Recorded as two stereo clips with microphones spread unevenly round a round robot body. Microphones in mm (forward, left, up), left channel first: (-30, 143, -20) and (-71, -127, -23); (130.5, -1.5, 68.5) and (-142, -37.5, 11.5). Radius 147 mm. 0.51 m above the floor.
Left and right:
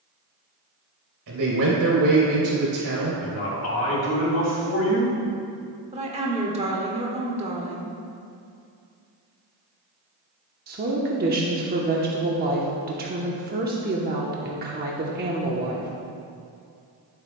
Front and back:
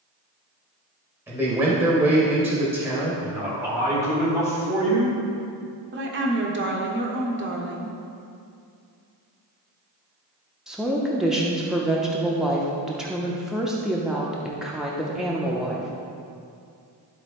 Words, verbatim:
And they went their way into the town, and not I did enough for you? But I am your darling, your own darling. Soil conditions for vegetable life determine first the amount and kind of animal life.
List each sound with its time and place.
1.3 s a man speaking: 95° right, 2.5 m
3.2 s a man speaking: 115° left, 3 m
5.9 s a woman speaking: 160° right, 1.2 m
10.7 s a woman speaking: 105° right, 0.8 m